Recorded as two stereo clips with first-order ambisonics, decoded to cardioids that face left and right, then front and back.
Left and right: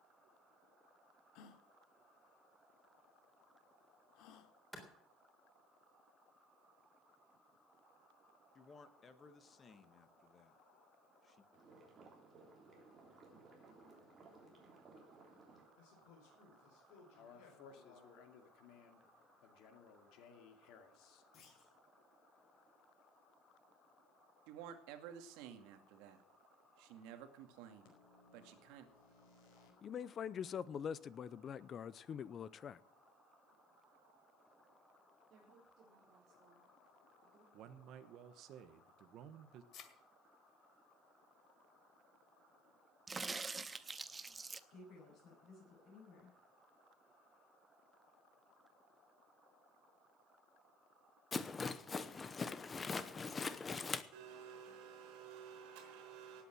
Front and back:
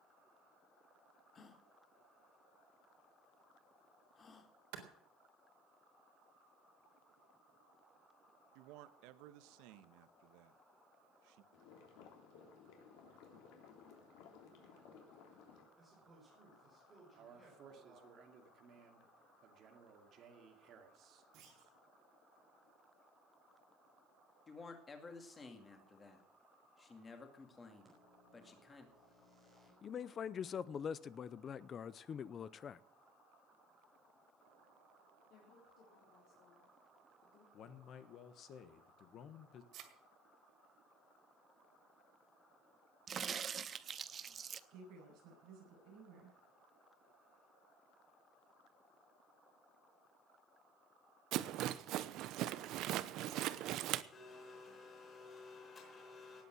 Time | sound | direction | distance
1.4 | a gasp | 65° left | 1.4 m
4.7 | a clap | 175° left | 3.5 m
8.6 | a man speaking | 160° left | 1.0 m
11.5 | boiling | 25° right | 3.5 m
15.8 | a man speaking | 110° left | 5.5 m
17.2 | a man speaking | 125° left | 2.5 m
21.3 | a clunk | 135° left | 9.5 m
24.5 | a man speaking | 70° right | 2 m
27.9 | a microwave | 95° left | 5 m
29.8 | a man speaking | 45° left | 0.5 m
35.3 | a woman speaking | 35° right | 4 m
37.5 | a man speaking | 50° right | 1.3 m
39.7 | a thud | 140° left | 1.8 m
43.1 | a crack | 150° right | 0.6 m
44.7 | a woman speaking | 140° left | 9 m
51.3 | a rattle | 160° left | 0.8 m
54.1 | a blender | 65° right | 4.5 m